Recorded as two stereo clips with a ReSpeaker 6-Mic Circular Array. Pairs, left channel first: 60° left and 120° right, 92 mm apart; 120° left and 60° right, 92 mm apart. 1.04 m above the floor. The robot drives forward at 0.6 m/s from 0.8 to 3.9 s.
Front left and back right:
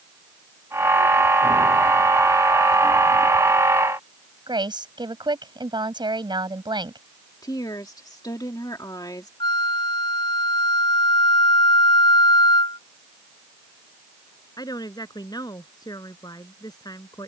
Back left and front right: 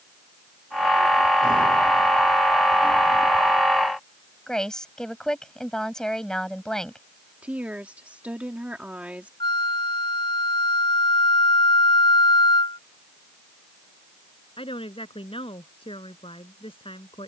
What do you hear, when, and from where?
4.5 s a woman speaking: 155° right
7.4 s a woman speaking: 15° left
9.4 s a flute: 90° left
14.6 s a woman speaking: 105° left